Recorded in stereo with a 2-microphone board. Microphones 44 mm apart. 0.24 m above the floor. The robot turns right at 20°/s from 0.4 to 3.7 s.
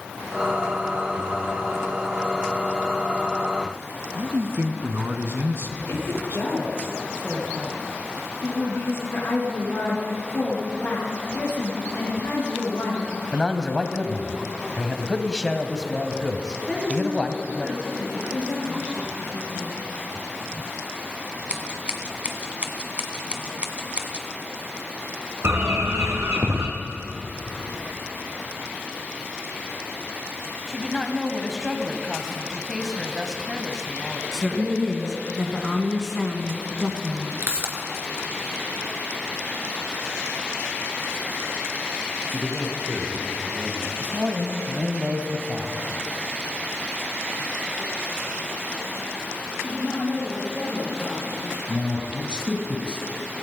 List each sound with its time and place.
4.2 s a man speaking: 55° right (ahead or behind), 1.7 m
5.9 s a woman speaking: 55° left (ahead or behind), 6 m
9.1 s a woman speaking: 50° left (ahead or behind), 6 m
13.3 s a man speaking: 15° left (ahead or behind), 1.3 m
16.7 s a woman speaking: 25° left (ahead or behind), 4.5 m
21.5 s scissors: 30° right (ahead or behind), 1.4 m
25.4 s a bird: 70° right (ahead or behind), 2 m
30.7 s a woman speaking: 5° right (ahead or behind), 1.6 m
34.3 s a woman speaking: 10° right (ahead or behind), 2.5 m
37.4 s a pop: 60° right (ahead or behind), 2.5 m
42.3 s a man speaking: 30° left (ahead or behind), 3.5 m
44.0 s a man speaking: 40° right (ahead or behind), 1.6 m
49.6 s a woman speaking: 15° left (ahead or behind), 6 m
51.7 s a man speaking: 20° right (ahead or behind), 3 m